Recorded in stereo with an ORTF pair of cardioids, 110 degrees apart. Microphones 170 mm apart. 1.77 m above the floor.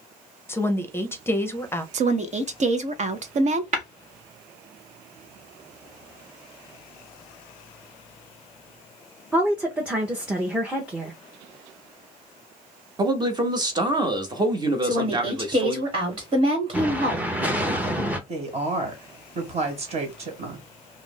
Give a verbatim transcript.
So when the eight days were out. So when the eight days were out, the man. Polly took the time to study her headgear. Probably from the stars. The whole universe so undoubtedly. So when the eight days were out, the men came home. They are, replied Striped Chipmunk.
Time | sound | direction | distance
0.5 | a woman speaking | 15° left | 0.7 m
1.9 | a woman speaking | 45° right | 0.6 m
3.7 | tapping | 50° right | 1.2 m
9.3 | a woman speaking | 10° right | 0.7 m
13.0 | a man speaking | 25° right | 1.0 m
14.8 | a woman speaking | 40° right | 1.5 m
16.7 | an explosion | 10° right | 0.8 m
18.3 | a woman speaking | 45° right | 1.6 m